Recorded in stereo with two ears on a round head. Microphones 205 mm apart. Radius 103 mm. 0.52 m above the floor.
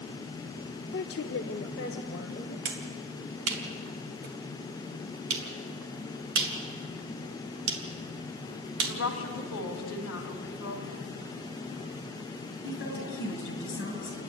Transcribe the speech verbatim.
They're too good to there's a word. The rush of the horse did not always rock. He felt accused of dishonesty.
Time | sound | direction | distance
0.9 | a woman speaking | 45° left (ahead or behind) | 1.1 m
2.6 | a finger snap | 50° right (ahead or behind) | 3 m
8.9 | a woman speaking | 55° left (ahead or behind) | 2.5 m
12.6 | a woman speaking | 40° left (ahead or behind) | 7 m